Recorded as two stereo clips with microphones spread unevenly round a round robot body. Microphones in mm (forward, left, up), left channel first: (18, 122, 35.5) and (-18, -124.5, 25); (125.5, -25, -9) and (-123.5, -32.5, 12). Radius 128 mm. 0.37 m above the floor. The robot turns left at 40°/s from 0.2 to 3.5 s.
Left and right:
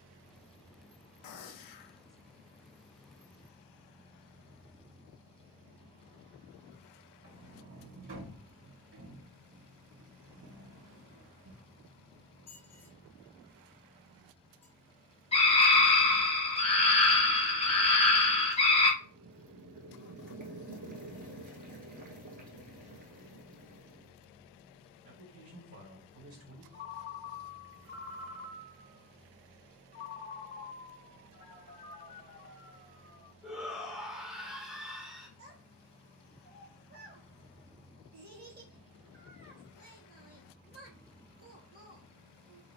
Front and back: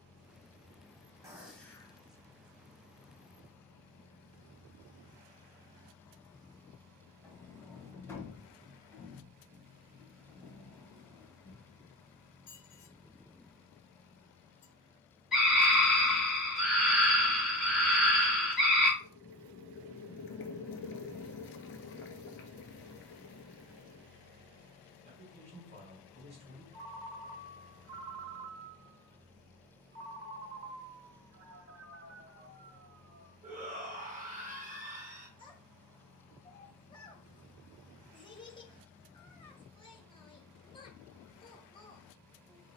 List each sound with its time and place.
1.2 s a gunshot: 105° left, 0.6 m; by 2.0 s 70° left, 0.6 m
7.2 s a sliding door: 75° right, 1.3 m
12.5 s a squeak: straight ahead, 0.9 m
15.3 s a scream: 85° left, 1.2 m
19.0 s boiling: 40° right, 0.9 m
25.1 s a man speaking: 110° right, 1.8 m
26.7 s a ringtone: 140° left, 0.5 m
33.4 s a shout: straight behind, 1.0 m
35.4 s a child speaking: 60° right, 1.3 m